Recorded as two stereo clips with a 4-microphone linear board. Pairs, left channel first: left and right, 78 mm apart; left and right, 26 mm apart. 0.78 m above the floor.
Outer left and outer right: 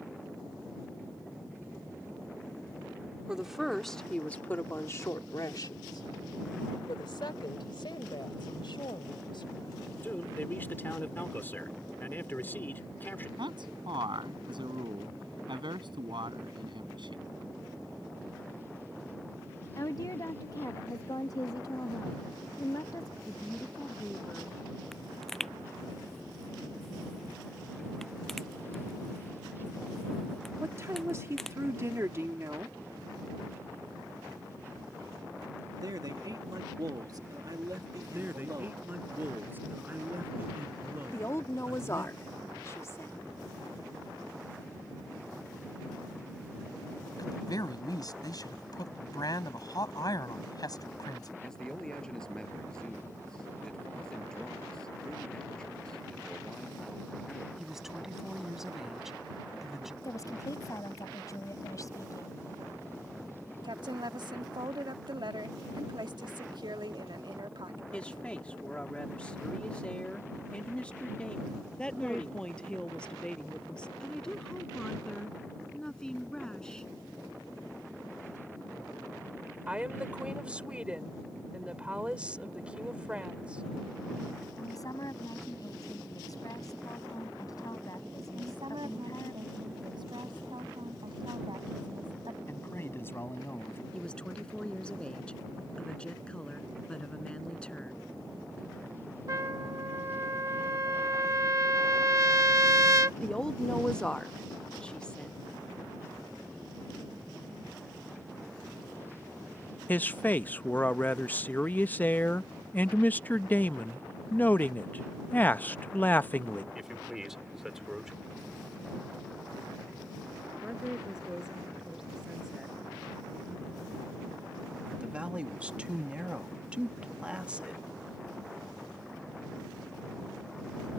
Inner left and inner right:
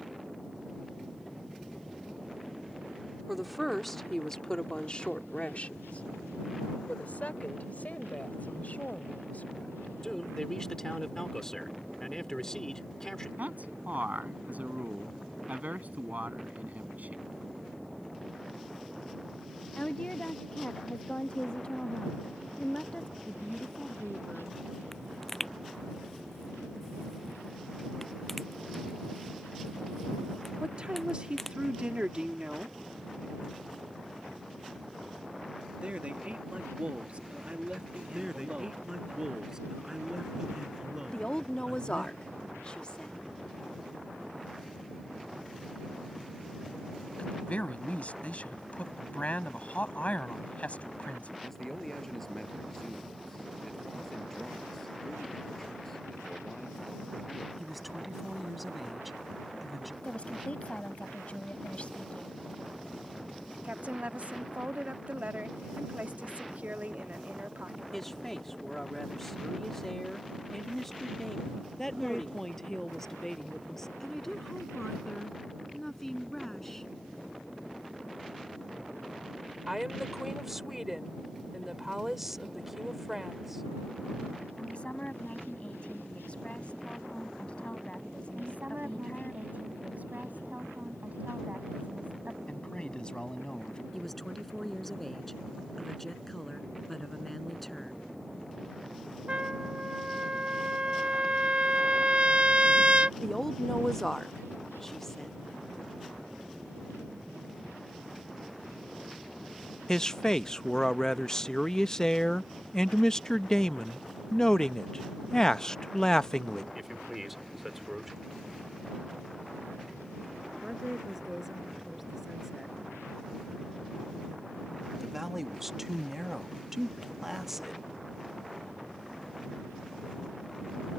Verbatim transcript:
For the first, he was put upon short rations. For the second, sand baths and shore meals. Soon, they reached the town of Alcocer, and after a siege, captured. Cats are, as a rule, averse to water in every shape. Our dear Doctor Cabot has gone to his eternal home and left us with a beautiful bluebird. What time was he through dinner, do you know? There they ate like wolves, and I left them There they alone. ate like wolves, and I left them alone. The old Noah's Ark, she said. At the very least, they should have put the brand of a hot iron on the pest of crimson. As the oleaginous matter exudes, it falls in drops through the apertures into a wide hole. He was twenty-four years of age. There was complete silence after Juliet finished speaking. Captain Levison folded up the letter and placed it securely in an inner pocket. His face wore a rather serious air, and Mister Damon. That very point Hale was debating with himself. And I do hope, Arthur, nothing rash. I am the Queen of Sweden, in the palace of the King of France. In the summer of nineteen eighteen, the express telephone of telegraph business. In the summer of nineteen eighteen, the express telephone of telegraph business. And prayed as rolling over. He was twenty-four years of age, of a jet color, but of a manly turn. The old Noah's Ark, she said. His face wore a rather serious air, and Mister Damon, noting it, asked laughingly. If you please, said Scrooge. Margaret was gazing towards the sunset. The valley was too narrow, too placid.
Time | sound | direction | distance
3.3 | a woman speaking | 10° right (ahead or behind) | ?
10.0 | a man speaking | 25° left (ahead or behind) | ?
13.4 | a man speaking | 85° right | ?
19.8 | a woman speaking | 50° left (ahead or behind) | ?
23.2 | a woman speaking | 15° left (ahead or behind) | ?
24.9 | a pop | 5° left (ahead or behind) | ?
30.6 | a woman speaking | 35° right (ahead or behind) | ?
35.8 | a man speaking | 55° right (ahead or behind) | ?
38.1 | a man speaking | 25° right (ahead or behind) | ?
41.1 | a woman speaking | 35° left (ahead or behind) | ?
47.2 | a woman speaking | 55° left (ahead or behind) | ?
51.4 | a man speaking | 10° left (ahead or behind) | ?
57.6 | a woman speaking | 5° right (ahead or behind) | ?
60.0 | a woman speaking | 45° left (ahead or behind) | ?
63.6 | a woman speaking | 70° right (ahead or behind) | ?
67.9 | a man speaking | 15° left (ahead or behind) | ?
71.8 | a woman speaking | 10° left (ahead or behind) | ?
74.0 | a woman speaking | 10° left (ahead or behind) | ?
79.7 | a woman speaking | 15° right (ahead or behind) | ?
84.6 | a woman speaking | 50° left (ahead or behind) | ?
88.3 | a woman speaking | 75° right (ahead or behind) | ?
92.5 | a man speaking | 30° left (ahead or behind) | ?
93.9 | a woman speaking | 15° left (ahead or behind) | ?
99.3 | a trumpet | 45° right (ahead or behind) | ?
103.2 | a woman speaking | 10° left (ahead or behind) | ?
109.9 | a man speaking | 20° left (ahead or behind) | ?
116.7 | a man speaking | 5° right (ahead or behind) | ?
120.6 | a woman speaking | 10° right (ahead or behind) | ?
125.0 | a man speaking | 15° right (ahead or behind) | ?